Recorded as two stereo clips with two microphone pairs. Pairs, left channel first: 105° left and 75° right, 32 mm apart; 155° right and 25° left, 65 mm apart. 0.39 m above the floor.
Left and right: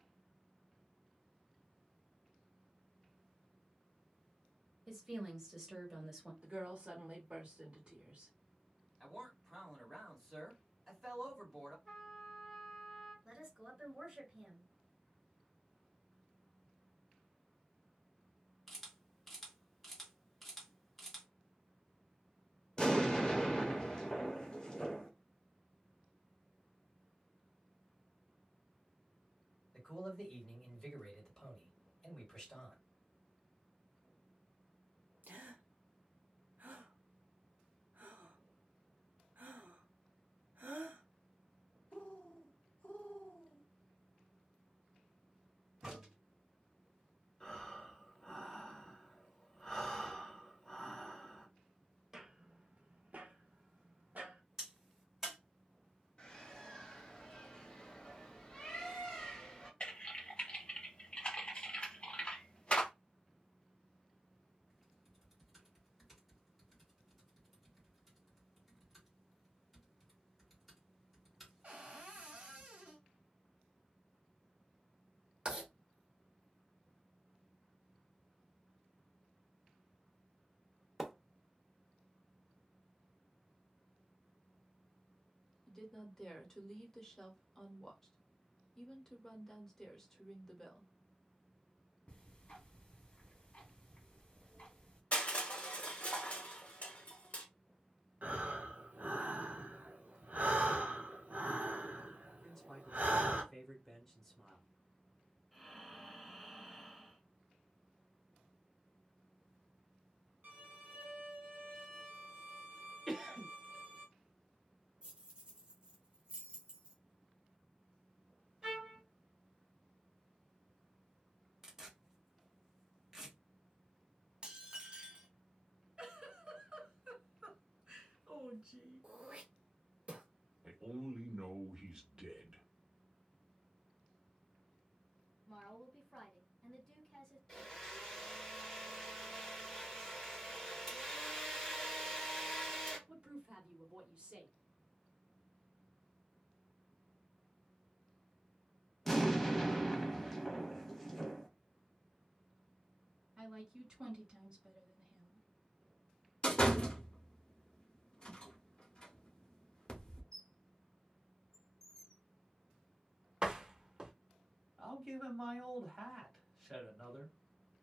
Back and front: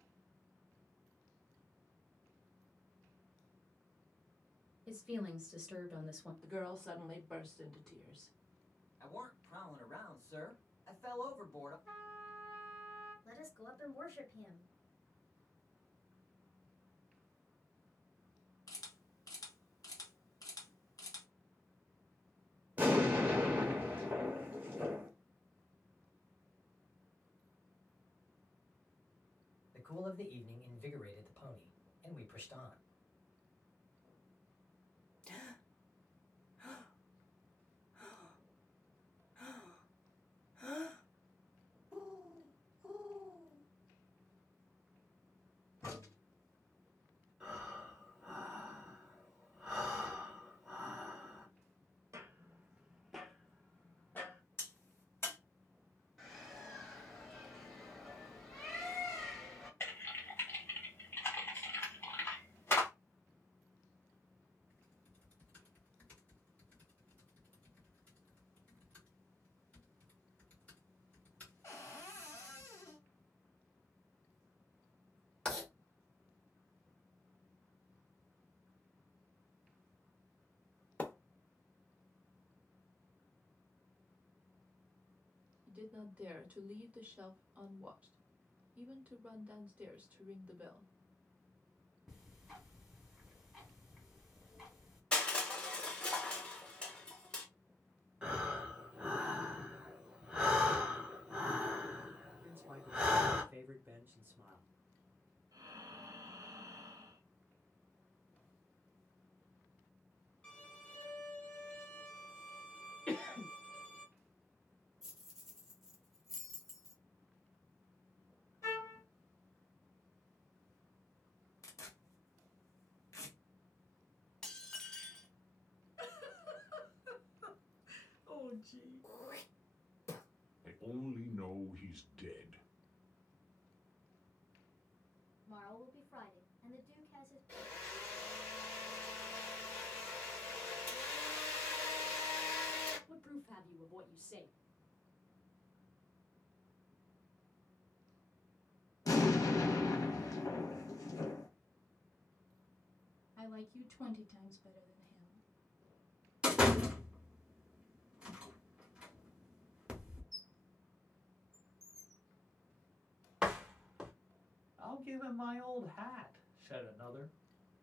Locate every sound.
4.9 s a woman speaking: 10° right, 1.1 m
6.4 s a woman speaking: 70° right, 0.9 m
9.0 s a man speaking: 165° right, 1.8 m
11.8 s a trumpet: 120° left, 1.5 m
13.2 s a woman speaking: 135° right, 1.8 m
18.7 s a camera shutter: 170° right, 1.1 m
22.8 s an explosion: 70° left, 1.0 m
29.7 s a man speaking: 165° left, 1.8 m
35.2 s a gasp: 80° right, 0.8 m
41.9 s a bird: 100° left, 0.7 m
45.8 s a crack: 155° right, 1.6 m
47.4 s breathing: 85° left, 1.4 m
52.1 s footsteps: 5° right, 0.6 m; by 54.4 s 100° right, 1.0 m
54.6 s a crack: 155° right, 1.8 m
56.2 s a bird: 120° left, 1.1 m
59.8 s typing on a keyboard: 155° left, 0.9 m
64.7 s typing on a keyboard: 175° right, 1.5 m
71.6 s a cupboard door: 120° right, 1.1 m
75.5 s writing: 90° right, 1.4 m
81.0 s a splash: 165° right, 0.6 m
85.7 s a woman speaking: 55° left, 1.0 m
92.1 s ticking: 110° left, 1.1 m
95.1 s crushing: 135° left, 0.8 m
98.2 s breathing: 55° right, 0.9 m
102.4 s a man speaking: 35° left, 1.0 m
105.5 s breathing: 15° left, 0.5 m
110.4 s a violin: 85° right, 0.8 m
113.1 s a cough: 170° left, 0.8 m
115.0 s keys jangling: 55° right, 0.9 m
118.6 s a trumpet: 145° right, 1.7 m
121.6 s tearing paper: 155° right, 1.1 m
124.4 s dishes clattering: 85° right, 0.6 m
126.0 s a giggle: 135° right, 1.5 m
129.0 s throat clearing: 125° right, 0.7 m
130.6 s a man speaking: 55° right, 0.8 m
135.5 s a woman speaking: 160° left, 1.8 m
137.5 s a blender: 165° left, 1.4 m
143.1 s a woman speaking: 95° right, 1.1 m
149.1 s an explosion: 175° right, 0.6 m
153.4 s a woman speaking: 135° right, 1.9 m
156.4 s a door slam: 90° left, 0.8 m
160.3 s a squeak: 175° right, 1.2 m
163.4 s a door slam: 40° right, 0.6 m
164.8 s a man speaking: 25° left, 1.1 m